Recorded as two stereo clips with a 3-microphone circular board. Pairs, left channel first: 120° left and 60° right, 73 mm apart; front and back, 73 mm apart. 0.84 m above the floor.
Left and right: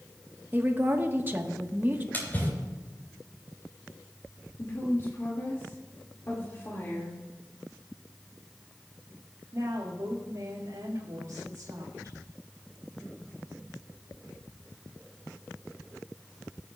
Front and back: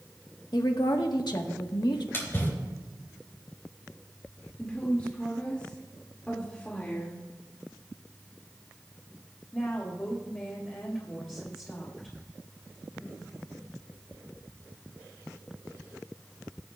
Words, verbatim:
They regarded each other with mutual. The Pilgrim's Progress of the fire. Now both man and horse had stopped.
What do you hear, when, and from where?
0.5 s a woman speaking: straight ahead, 1.2 m
2.1 s a splash: 55° left, 3.5 m
4.6 s a woman speaking: 70° left, 1.6 m
9.5 s a woman speaking: 70° right, 1.8 m